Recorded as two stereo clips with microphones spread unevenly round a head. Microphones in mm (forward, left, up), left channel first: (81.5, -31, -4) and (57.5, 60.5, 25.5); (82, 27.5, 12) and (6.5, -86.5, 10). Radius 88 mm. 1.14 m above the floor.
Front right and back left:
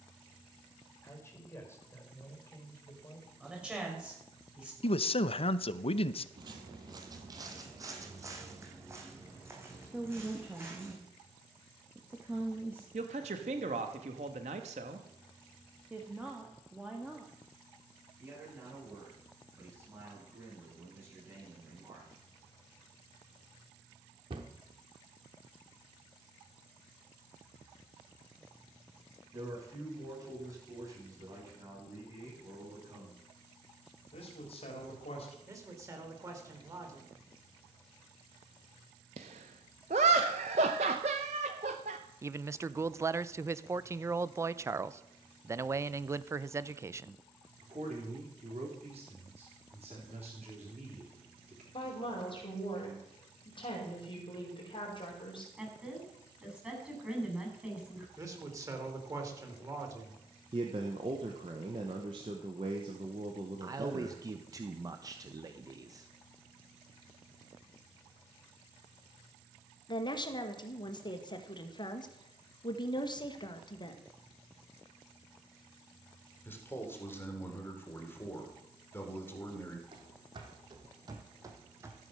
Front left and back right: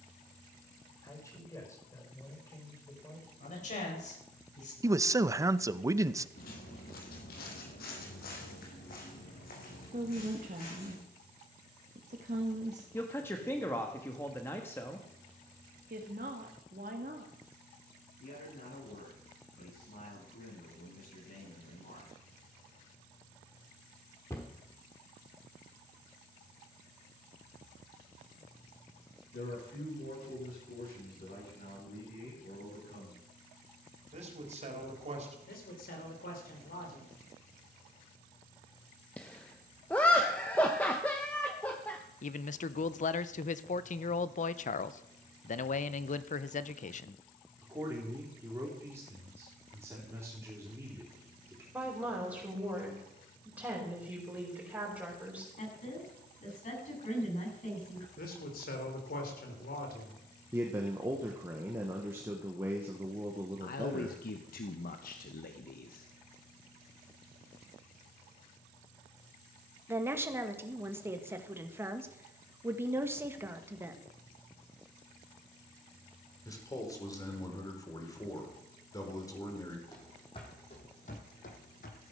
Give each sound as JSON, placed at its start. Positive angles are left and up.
{"t": 1.0, "sound": "a man speaking", "azimuth_deg": -10, "distance_m": 5.0}
{"t": 3.4, "sound": "a man speaking", "azimuth_deg": 25, "distance_m": 6.5}
{"t": 4.8, "sound": "a man speaking", "azimuth_deg": -55, "distance_m": 0.7}
{"t": 6.4, "sound": "footsteps", "azimuth_deg": 90, "distance_m": 2.5}
{"t": 9.9, "sound": "a woman speaking", "azimuth_deg": -175, "distance_m": 1.4}
{"t": 12.9, "sound": "a man speaking", "azimuth_deg": 135, "distance_m": 1.4}
{"t": 15.9, "sound": "a woman speaking", "azimuth_deg": -170, "distance_m": 1.7}
{"t": 18.2, "sound": "a man speaking", "azimuth_deg": 40, "distance_m": 9.5}
{"t": 24.3, "sound": "a cupboard door", "azimuth_deg": 130, "distance_m": 1.2}
{"t": 29.3, "sound": "a man speaking", "azimuth_deg": 50, "distance_m": 8.0}
{"t": 34.1, "sound": "a man speaking", "azimuth_deg": -90, "distance_m": 3.5}
{"t": 35.5, "sound": "a man speaking", "azimuth_deg": 50, "distance_m": 4.0}
{"t": 39.2, "sound": "laughter", "azimuth_deg": 140, "distance_m": 0.5}
{"t": 42.2, "sound": "a man speaking", "azimuth_deg": 35, "distance_m": 0.7}
{"t": 47.6, "sound": "a man speaking", "azimuth_deg": 160, "distance_m": 3.5}
{"t": 51.7, "sound": "a woman speaking", "azimuth_deg": -45, "distance_m": 4.5}
{"t": 55.6, "sound": "a woman speaking", "azimuth_deg": 25, "distance_m": 9.0}
{"t": 58.2, "sound": "a man speaking", "azimuth_deg": 50, "distance_m": 3.5}
{"t": 60.5, "sound": "a man speaking", "azimuth_deg": 165, "distance_m": 1.1}
{"t": 63.6, "sound": "a man speaking", "azimuth_deg": 45, "distance_m": 1.0}
{"t": 69.9, "sound": "a woman speaking", "azimuth_deg": -50, "distance_m": 1.7}
{"t": 76.5, "sound": "a man speaking", "azimuth_deg": -10, "distance_m": 4.0}
{"t": 79.9, "sound": "running footsteps", "azimuth_deg": 125, "distance_m": 2.5}